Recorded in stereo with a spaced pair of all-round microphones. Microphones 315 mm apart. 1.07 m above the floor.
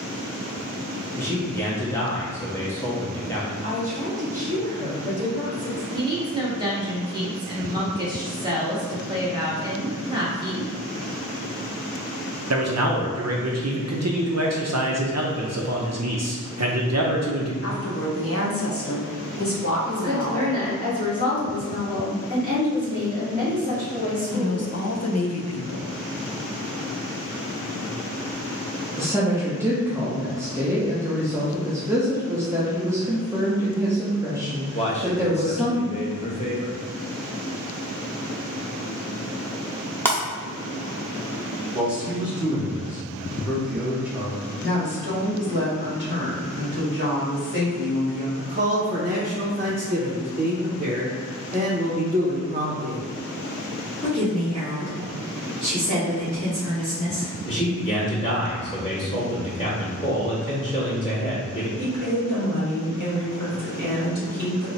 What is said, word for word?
She began to die, so they sold her to captain. I tried to cure her, but did not succeed. He needs no dungeon keeps and monkish cells to play about in, not he. There was an hour during which he could continue to exercise his eloquence upon his niece and endeavor to... Afterward, the ancestor, his flock is now... learn that as a result of this novel, an end was made of many such boys who was all the Navy people. The senator did call next day, and the result of his visit was that he was confirmed in his impression Why that there was some... made in her favor? Whilst he was doing this, he heard the other child. Not a stone was left unturned until John was safely moved in. Call for National Thanksgiving is being prepared and will be duly prompted. Forgive me, Harold, she said with intense earnestness. The sheep began to die, so they sold them to Captain Paul at ten shillings a head. He paid the money in return for Anna to keep the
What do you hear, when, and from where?
1.2 s a man speaking: 10° left (ahead or behind), 0.8 m
3.6 s a woman speaking: 25° right (ahead or behind), 1.3 m
5.9 s a woman speaking: 15° right (ahead or behind), 1.4 m
12.5 s a man speaking: 55° right (ahead or behind), 0.5 m
17.6 s a woman speaking: 45° left (ahead or behind), 0.9 m
19.8 s a woman speaking: 25° right (ahead or behind), 1.9 m
24.3 s a woman speaking: 55° left (ahead or behind), 0.5 m
29.0 s a woman speaking: 10° right (ahead or behind), 0.7 m
34.7 s a man speaking: 20° left (ahead or behind), 0.9 m
40.0 s breaking glass: 5° left (ahead or behind), 1.0 m
41.7 s a man speaking: 5° right (ahead or behind), 1.2 m
44.6 s a woman speaking: 35° right (ahead or behind), 1.7 m
48.4 s a man speaking: 30° right (ahead or behind), 0.5 m
54.0 s a woman speaking: 35° right (ahead or behind), 1.8 m
57.5 s a man speaking: 15° left (ahead or behind), 1.0 m
61.8 s a woman speaking: 30° right (ahead or behind), 1.9 m